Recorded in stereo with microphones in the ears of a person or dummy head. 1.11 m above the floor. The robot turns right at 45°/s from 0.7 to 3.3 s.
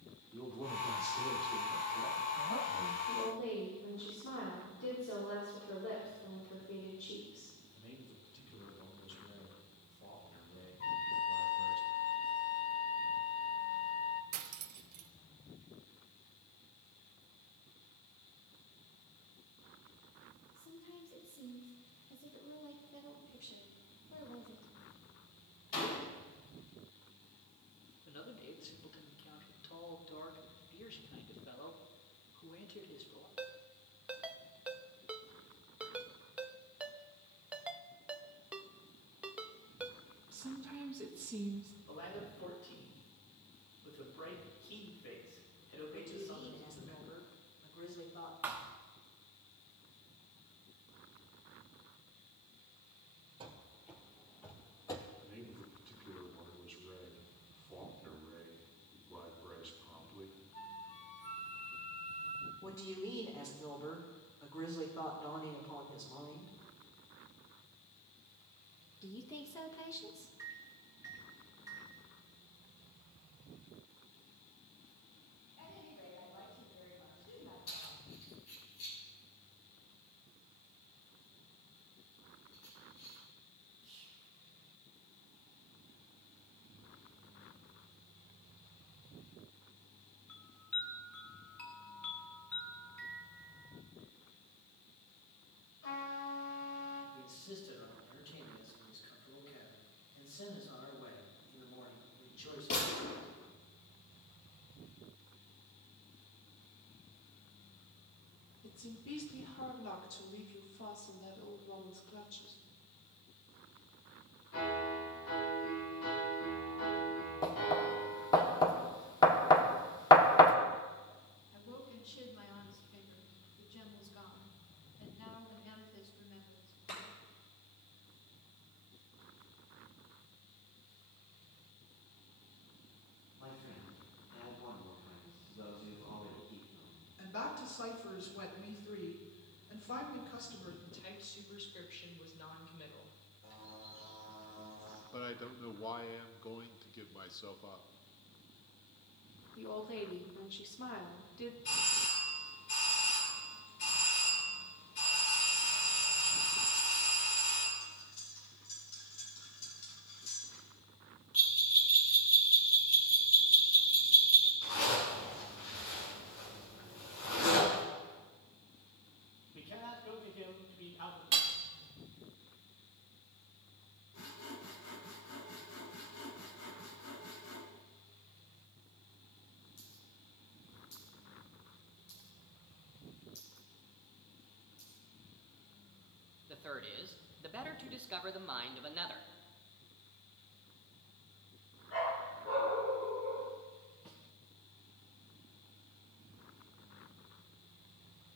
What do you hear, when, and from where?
0.3 s a man speaking: 5° right, 2 m; by 3.0 s 100° left, 2 m
3.1 s a woman speaking: 75° left (ahead or behind), 3.5 m; by 7.5 s 80° left, 3.5 m
7.7 s a man speaking: 45° left (ahead or behind), 5 m
10.8 s a trumpet: 50° left (ahead or behind), 0.5 m
14.3 s cutlery clinking: 50° right (ahead or behind), 0.8 m
20.6 s a woman speaking: 45° left (ahead or behind), 3 m
25.7 s a door slam: 55° left (ahead or behind), 4 m
28.1 s a man speaking: 45° left (ahead or behind), 2.0 m
33.4 s a ringtone: 5° right (ahead or behind), 0.8 m
40.3 s a woman speaking: 5° right (ahead or behind), 1.5 m
41.9 s a man speaking: 85° left, 6.5 m
45.9 s a woman speaking: 60° left (ahead or behind), 5 m
48.4 s a thud: 10° right (ahead or behind), 0.8 m
53.4 s running footsteps: 25° right (ahead or behind), 1.4 m; by 55.1 s 25° left (ahead or behind), 2.5 m
55.2 s a man speaking: centre (ahead or behind), 4.5 m
60.5 s a flute: 40° left (ahead or behind), 2.5 m
62.6 s a woman speaking: 15° left (ahead or behind), 3 m
69.0 s a woman speaking: 25° left (ahead or behind), 1.3 m
70.4 s a microwave: 15° right (ahead or behind), 1.0 m
75.6 s a woman speaking: 80° left, 4.5 m
77.7 s keys jangling: 85° left, 5.5 m
83.8 s whispering: centre (ahead or behind), 1.5 m
90.3 s a chime: 10° left (ahead or behind), 2 m
95.8 s a trumpet: 75° left (ahead or behind), 5 m
97.1 s a man speaking: 80° left, 6 m
102.7 s a gunshot: 60° left (ahead or behind), 6 m
108.6 s a woman speaking: 75° left (ahead or behind), 3.5 m
114.5 s a piano: 80° left, 3.5 m
117.4 s knocking: 25° left (ahead or behind), 1.5 m
121.5 s a woman speaking: 65° left (ahead or behind), 2.5 m
126.9 s chopping: 70° left (ahead or behind), 6.5 m
133.3 s a man speaking: 75° left (ahead or behind), 6 m
137.2 s a woman speaking: 70° left (ahead or behind), 4 m
140.8 s a woman speaking: 50° left (ahead or behind), 5 m
143.4 s a bird: 50° left (ahead or behind), 3.5 m
145.1 s a man speaking: 25° left (ahead or behind), 0.8 m
149.6 s a woman speaking: 55° left (ahead or behind), 1.9 m
151.7 s a doorbell: 45° left (ahead or behind), 5.5 m
157.8 s cutlery clinking: 85° left, 4 m
161.3 s a bell: 35° left (ahead or behind), 3 m
164.6 s a zipper: 85° left, 5.5 m
169.5 s a man speaking: 40° left (ahead or behind), 4 m
171.3 s hammering: 30° right (ahead or behind), 0.7 m
174.1 s sawing: 85° left, 1.9 m
179.8 s a dropped coin: 55° left (ahead or behind), 3.5 m
186.5 s a man speaking: 5° right (ahead or behind), 0.9 m
191.9 s a dog barking: 85° left, 6.5 m
194.1 s a snare drum: 5° left (ahead or behind), 2 m